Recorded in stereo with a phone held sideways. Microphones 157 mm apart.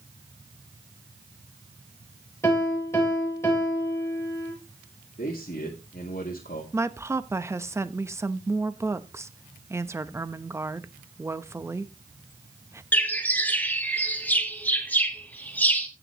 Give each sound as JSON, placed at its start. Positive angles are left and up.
{"t": 2.4, "sound": "a piano", "side_deg": 15, "distance_m": 6.5}
{"t": 5.2, "sound": "a man speaking", "side_deg": 65, "distance_m": 2.0}
{"t": 6.7, "sound": "a woman speaking", "side_deg": -15, "distance_m": 0.8}
{"t": 12.9, "sound": "a bird", "side_deg": 10, "distance_m": 1.7}